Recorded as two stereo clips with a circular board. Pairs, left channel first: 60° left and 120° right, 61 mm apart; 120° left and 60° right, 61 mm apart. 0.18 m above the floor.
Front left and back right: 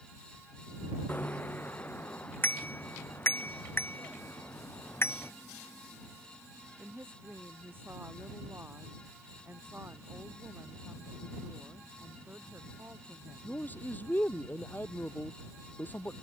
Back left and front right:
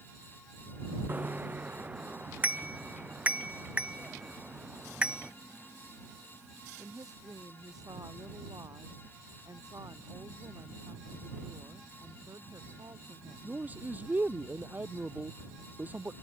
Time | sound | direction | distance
1.1 | a bicycle bell | straight ahead | ?
6.8 | a woman speaking | 65° right | ?
13.4 | a man speaking | straight ahead | ?